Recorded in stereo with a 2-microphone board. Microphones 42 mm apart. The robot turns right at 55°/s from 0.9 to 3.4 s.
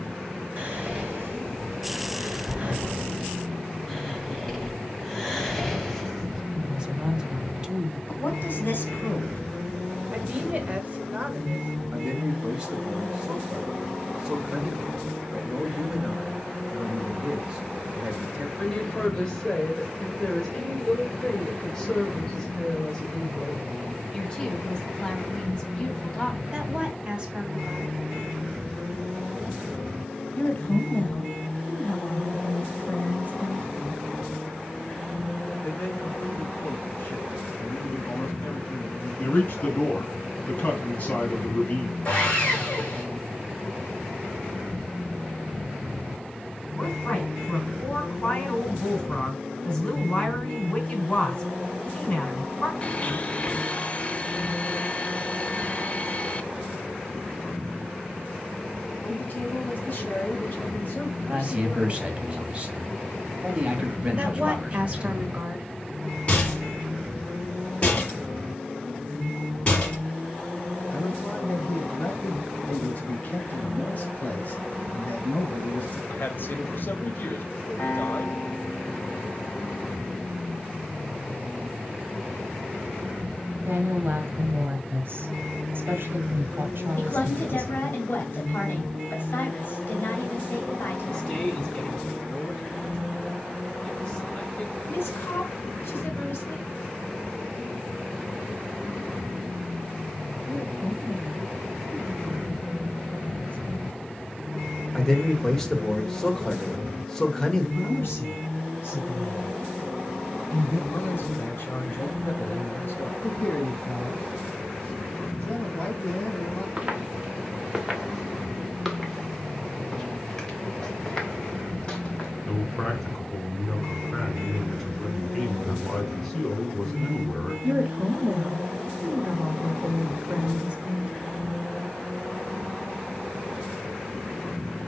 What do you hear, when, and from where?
0.6 s whispering: 45° right (ahead or behind), 2 m; by 6.4 s 10° left (ahead or behind), 2 m
6.5 s a woman speaking: 20° right (ahead or behind), 0.9 m
8.1 s a woman speaking: 50° left (ahead or behind), 2 m
10.1 s a woman speaking: 35° right (ahead or behind), 1.6 m
11.9 s a man speaking: 20° right (ahead or behind), 2.5 m
18.6 s a woman speaking: 15° left (ahead or behind), 1.8 m
24.1 s a woman speaking: 25° left (ahead or behind), 3.5 m
26.5 s a woman speaking: 25° right (ahead or behind), 2 m
30.4 s a woman speaking: 40° left (ahead or behind), 1.7 m
35.6 s a man speaking: 50° left (ahead or behind), 3.5 m
39.2 s a man speaking: 35° left (ahead or behind), 3.5 m
42.0 s sawing: 30° left (ahead or behind), 4.5 m
46.8 s a woman speaking: 25° left (ahead or behind), 4.5 m
52.8 s a blender: 30° left (ahead or behind), 0.9 m
59.0 s a woman speaking: 40° left (ahead or behind), 3 m
61.2 s a man speaking: 25° right (ahead or behind), 2 m
64.2 s a woman speaking: 30° right (ahead or behind), 1.3 m
66.3 s a rattle: 30° left (ahead or behind), 4 m
70.9 s a man speaking: 40° left (ahead or behind), 3 m
76.1 s a man speaking: 50° left (ahead or behind), 1.6 m
77.8 s a piano: 55° left (ahead or behind), 2.5 m
83.7 s a woman speaking: 60° right (ahead or behind), 1.6 m
87.0 s a woman speaking: 55° left (ahead or behind), 2 m
91.1 s a man speaking: 30° left (ahead or behind), 3.5 m
94.9 s a woman speaking: 55° left (ahead or behind), 4 m
100.5 s a woman speaking: 30° left (ahead or behind), 1.9 m
104.9 s a man speaking: 10° left (ahead or behind), 1.4 m
107.7 s a woman speaking: 60° left (ahead or behind), 3 m
110.9 s a man speaking: 55° left (ahead or behind), 2.5 m
113.2 s a man speaking: 30° left (ahead or behind), 4.5 m
116.8 s footsteps: 30° right (ahead or behind), 2 m; by 122.3 s 25° left (ahead or behind), 4.5 m
122.5 s a man speaking: 5° left (ahead or behind), 3 m
127.6 s a woman speaking: 25° right (ahead or behind), 1.1 m